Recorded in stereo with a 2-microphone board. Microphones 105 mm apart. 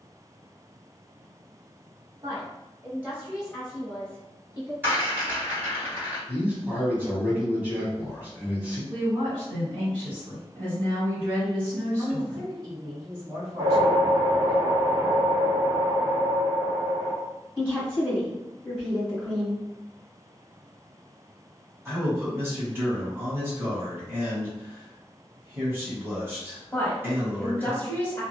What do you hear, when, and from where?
2.2 s a woman speaking: 35° right (ahead or behind), 1.4 m; by 4.7 s 35° left (ahead or behind), 1.4 m
4.8 s a rattle: 20° right (ahead or behind), 1.9 m
6.3 s a man speaking: 15° right (ahead or behind), 1.4 m
8.9 s a woman speaking: 50° right (ahead or behind), 1.8 m
12.0 s a woman speaking: 35° right (ahead or behind), 1.8 m
13.6 s a whoosh: 40° right (ahead or behind), 1.2 m
17.6 s a woman speaking: 15° right (ahead or behind), 1.6 m
21.9 s a man speaking: 25° right (ahead or behind), 1.7 m
26.7 s a woman speaking: 20° left (ahead or behind), 1.1 m